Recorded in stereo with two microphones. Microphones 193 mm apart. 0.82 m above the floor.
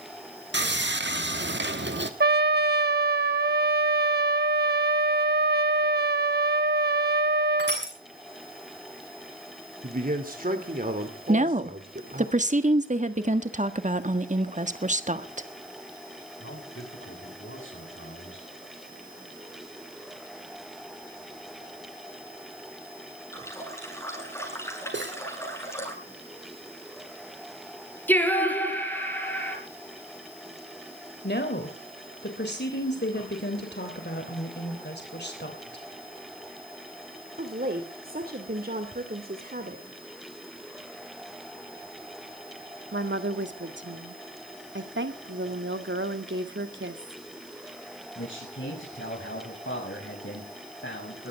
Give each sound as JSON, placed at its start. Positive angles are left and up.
{"t": 0.5, "sound": "sawing", "side_deg": -65, "distance_m": 1.5}
{"t": 2.2, "sound": "a trumpet", "side_deg": -55, "distance_m": 1.3}
{"t": 7.6, "sound": "crushing", "side_deg": -60, "distance_m": 6.5}
{"t": 9.8, "sound": "a man speaking", "side_deg": -45, "distance_m": 2.5}
{"t": 11.3, "sound": "a woman speaking", "side_deg": -40, "distance_m": 1.5}
{"t": 16.4, "sound": "a man speaking", "side_deg": 85, "distance_m": 9.0}
{"t": 23.3, "sound": "a running tap", "side_deg": 15, "distance_m": 6.5}
{"t": 24.9, "sound": "cutlery clinking", "side_deg": -70, "distance_m": 1.7}
{"t": 28.1, "sound": "singing", "side_deg": 10, "distance_m": 5.0}
{"t": 31.2, "sound": "a woman speaking", "side_deg": 60, "distance_m": 3.0}
{"t": 37.4, "sound": "a woman speaking", "side_deg": -50, "distance_m": 2.0}
{"t": 42.9, "sound": "a woman speaking", "side_deg": -70, "distance_m": 1.9}
{"t": 48.1, "sound": "a man speaking", "side_deg": 80, "distance_m": 6.0}